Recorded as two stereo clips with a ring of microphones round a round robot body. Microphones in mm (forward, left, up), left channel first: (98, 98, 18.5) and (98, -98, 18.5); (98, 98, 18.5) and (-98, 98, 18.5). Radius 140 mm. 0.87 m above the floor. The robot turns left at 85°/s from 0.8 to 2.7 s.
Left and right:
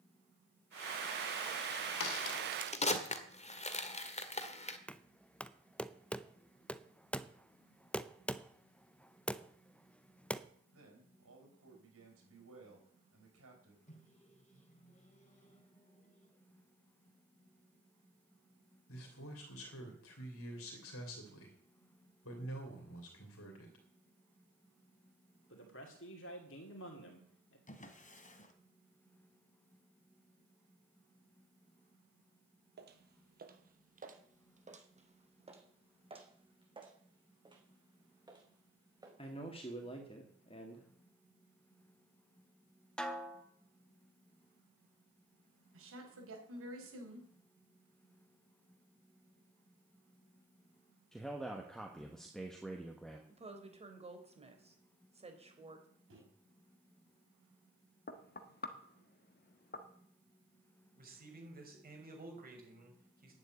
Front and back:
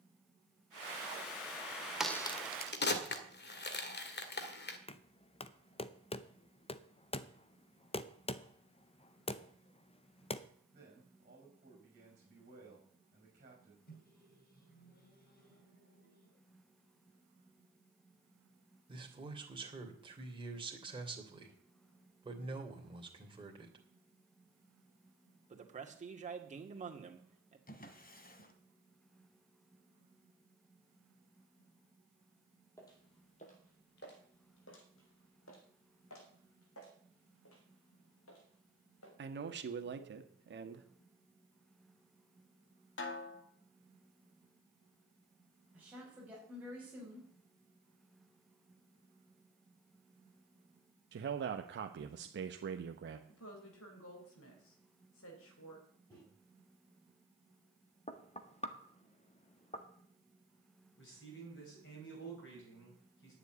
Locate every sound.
2.0 s a crack: 95° left, 1.8 m; by 4.8 s 35° left, 1.8 m
4.9 s knocking: 10° left, 0.6 m
10.7 s a man speaking: 115° right, 5 m
13.9 s a microwave: 40° left, 4.5 m
18.9 s a man speaking: 115° left, 3 m
25.5 s a man speaking: 130° left, 2.5 m
27.7 s a drawer: 40° left, 1.9 m
32.8 s footsteps: 75° right, 1.4 m; by 39.1 s 20° right, 4.5 m
39.2 s a man speaking: 160° left, 1.8 m
43.0 s a snare drum: 5° left, 1.9 m
45.7 s a woman speaking: 95° right, 5 m
51.1 s a man speaking: straight behind, 0.9 m
53.3 s a woman speaking: 30° right, 3.5 m
56.1 s a microwave: 80° right, 4.5 m
58.1 s knocking: 55° left, 1.6 m
61.0 s a man speaking: 50° right, 5.5 m